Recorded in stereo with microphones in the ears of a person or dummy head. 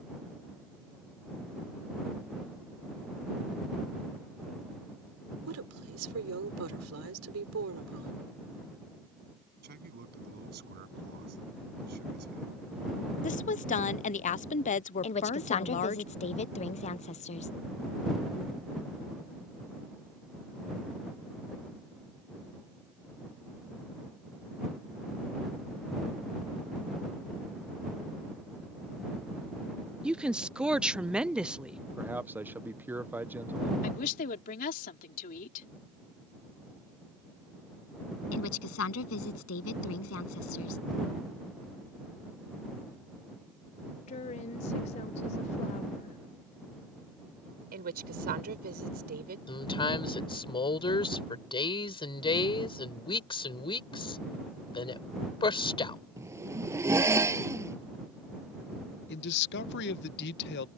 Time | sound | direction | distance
5.5 | a woman speaking | 85° right | ?
9.6 | a man speaking | 50° right (ahead or behind) | ?
13.2 | a woman speaking | 40° left (ahead or behind) | ?
15.0 | a woman speaking | 40° left (ahead or behind) | ?
30.0 | a woman speaking | 5° right (ahead or behind) | ?
32.0 | a man speaking | 5° right (ahead or behind) | ?
33.8 | a woman speaking | 50° left (ahead or behind) | ?
38.3 | a woman speaking | 85° left | ?
44.1 | a woman speaking | 35° left (ahead or behind) | ?
47.7 | a woman speaking | 45° right (ahead or behind) | ?
49.5 | a woman speaking | 30° left (ahead or behind) | ?
56.2 | a zipper | 15° right (ahead or behind) | ?
59.1 | a man speaking | 60° left (ahead or behind) | ?